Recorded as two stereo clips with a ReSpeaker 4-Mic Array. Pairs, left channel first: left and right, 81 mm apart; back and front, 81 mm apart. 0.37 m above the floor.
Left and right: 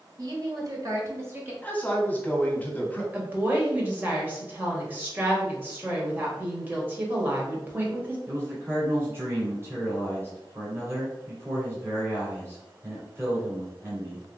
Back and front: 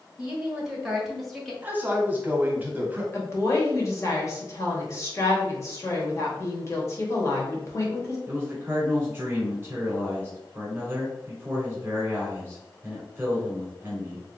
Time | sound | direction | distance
0.2 | a woman speaking | 75° right | 1.6 m
1.6 | a man speaking | 40° left | 1.0 m
3.1 | a woman speaking | 150° right | 1.3 m
8.3 | a man speaking | 55° right | 1.7 m